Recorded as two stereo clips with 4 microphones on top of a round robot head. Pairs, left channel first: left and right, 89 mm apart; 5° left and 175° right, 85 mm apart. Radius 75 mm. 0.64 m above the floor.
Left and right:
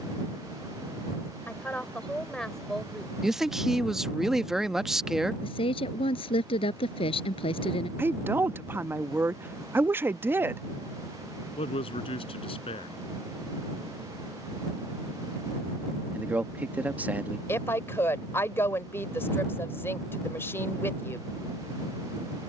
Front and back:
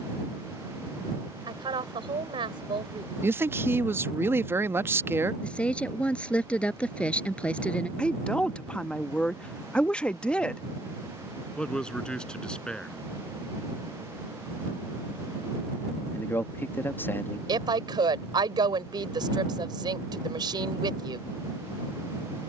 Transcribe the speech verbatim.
I cut off the whole mass both weeks. You think he was really very much scared? The sage at once lifted up the fish and placed it in a... I don't, upon my word. I wish I did. Blood was reduced to despair. And the girl picked it up sadly. If I could, I'd go and feed the strips of zinc to the machine with you.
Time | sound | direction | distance
1.5 | a woman speaking | 165° left | ?
3.2 | a man speaking | 170° right | ?
5.4 | a woman speaking | 80° left | ?
8.0 | a woman speaking | 60° right | ?
11.6 | a man speaking | 85° left | ?
16.1 | a man speaking | 35° right | ?
17.5 | a woman speaking | 160° left | ?